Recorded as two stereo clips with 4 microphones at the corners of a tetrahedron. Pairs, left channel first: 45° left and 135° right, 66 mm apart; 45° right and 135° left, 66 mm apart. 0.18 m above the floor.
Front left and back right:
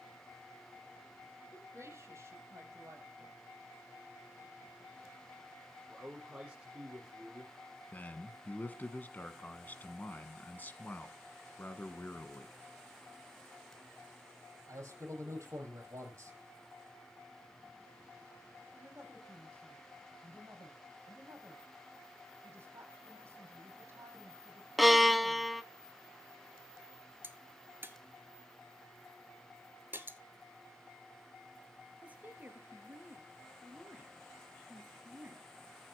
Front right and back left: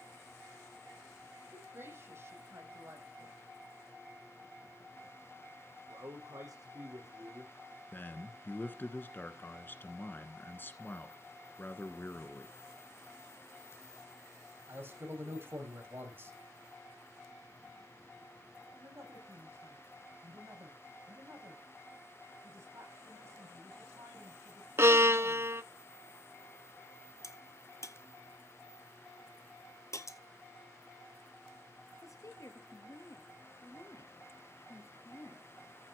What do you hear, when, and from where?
1.5 s a woman speaking: straight behind, 6.5 m
5.9 s a man speaking: 155° left, 7 m
7.9 s a man speaking: 5° right, 1.6 m
14.7 s a man speaking: 175° right, 5.5 m
18.7 s a woman speaking: 175° left, 8 m
24.8 s a violin: 135° left, 0.5 m
27.2 s a crack: 80° right, 0.9 m
32.0 s a woman speaking: 70° right, 2.5 m